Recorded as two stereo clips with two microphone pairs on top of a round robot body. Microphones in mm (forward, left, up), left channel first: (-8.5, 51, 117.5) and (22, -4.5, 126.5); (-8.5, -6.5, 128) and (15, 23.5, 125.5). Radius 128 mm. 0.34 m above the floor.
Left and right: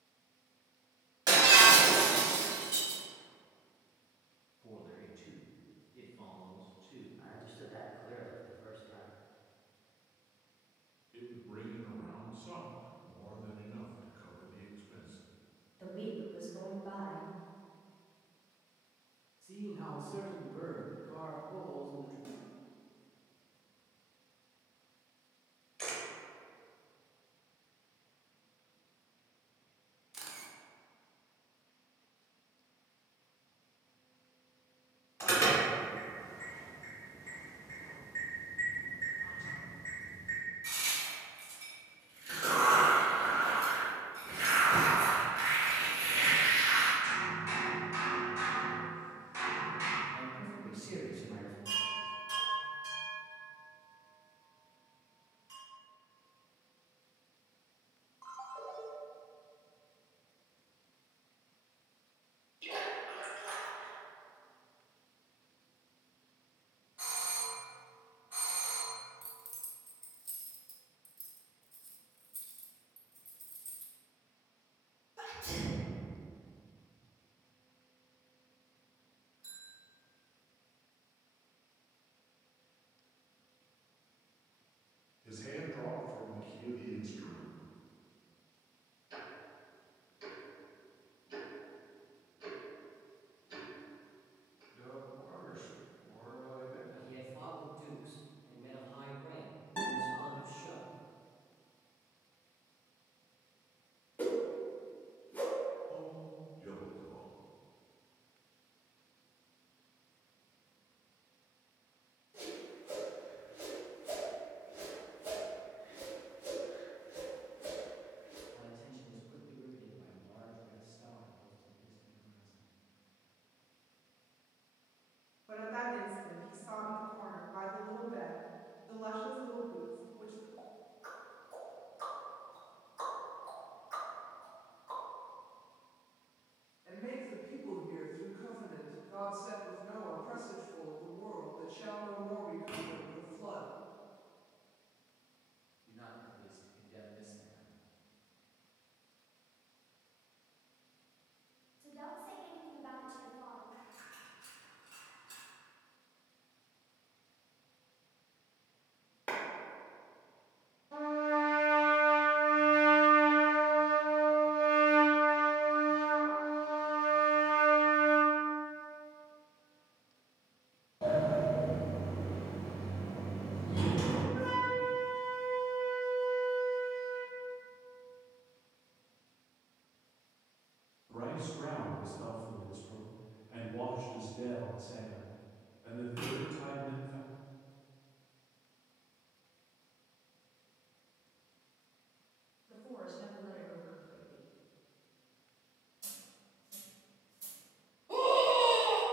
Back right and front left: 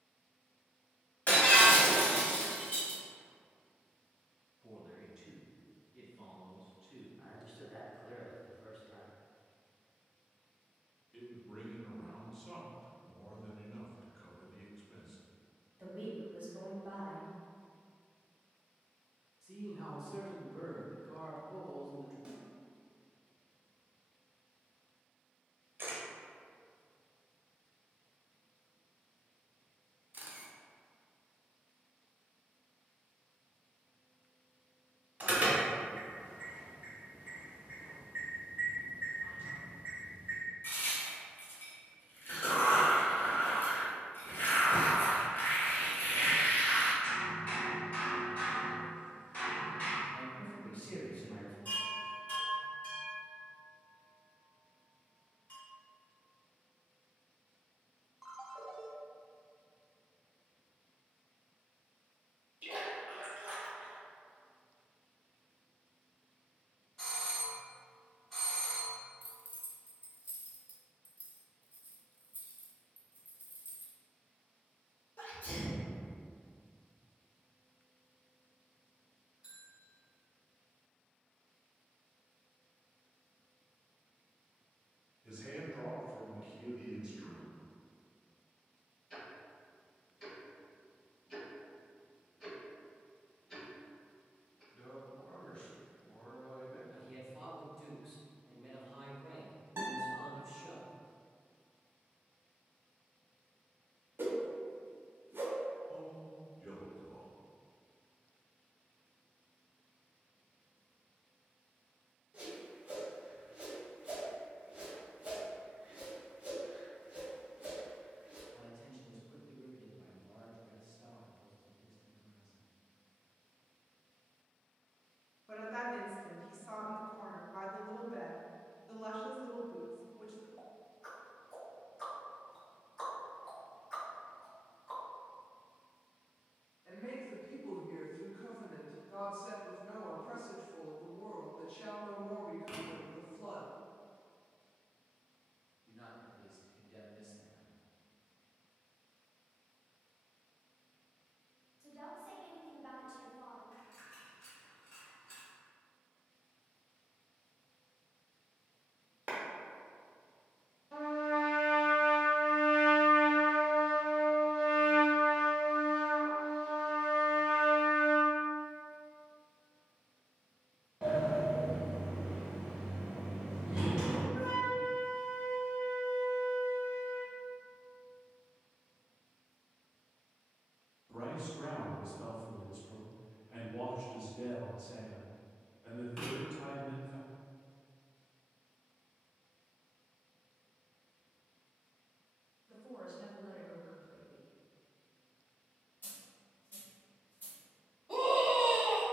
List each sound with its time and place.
1.3 s breaking glass: 75° right, 1.0 m
4.6 s a man speaking: 25° right, 1.9 m
7.2 s a man speaking: 130° left, 1.1 m
11.1 s a man speaking: 40° right, 0.8 m
15.8 s a woman speaking: 75° left, 1.4 m
19.4 s a man speaking: 25° right, 1.3 m
22.2 s a snare drum: straight ahead, 0.8 m
25.8 s a camera shutter: 40° left, 0.7 m
30.1 s a camera shutter: 25° left, 0.7 m
35.2 s an alarm: 85° left, 1.1 m
40.6 s a crack: 100° right, 0.8 m
47.0 s hammering: 95° right, 1.5 m
50.1 s a man speaking: 160° right, 1.3 m
51.6 s a chime: 75° right, 1.4 m
58.2 s a ringtone: 115° left, 0.6 m
62.6 s a splash: straight ahead, 0.8 m
67.0 s a doorbell: 50° right, 1.7 m
69.2 s keys jangling: 35° left, 0.7 m
75.2 s a sneeze: 115° right, 1.1 m
79.4 s a bell: 25° right, 0.6 m
85.2 s a man speaking: 60° left, 1.4 m
89.1 s ticking: 50° right, 1.0 m
94.7 s a man speaking: straight behind, 1.5 m
96.9 s a man speaking: 35° right, 1.3 m
99.8 s a guitar: 60° left, 0.8 m
104.2 s a whoosh: 60° left, 0.5 m
105.9 s a man speaking: 80° left, 1.3 m
112.3 s a whoosh: 5° right, 1.0 m
118.5 s a man speaking: 40° right, 1.9 m
125.5 s a woman speaking: 35° right, 0.9 m
130.6 s ticking: 60° right, 1.4 m
136.8 s a woman speaking: 90° right, 1.1 m
142.7 s writing: 20° right, 0.9 m
145.9 s a man speaking: 50° right, 1.3 m
151.8 s a woman speaking: 10° right, 1.3 m
153.7 s a dropped coin: 55° right, 0.9 m
159.3 s a clap: 70° left, 0.9 m
160.9 s a trumpet: 45° right, 0.6 m
171.0 s a sliding door: 120° left, 0.5 m
174.3 s a flute: 160° right, 0.6 m
181.1 s a man speaking: 15° right, 1.7 m
186.2 s writing: 55° right, 1.5 m
192.7 s a woman speaking: 15° left, 1.0 m
196.0 s a dropped coin: 90° right, 1.2 m
198.1 s a scream: 25° right, 1.9 m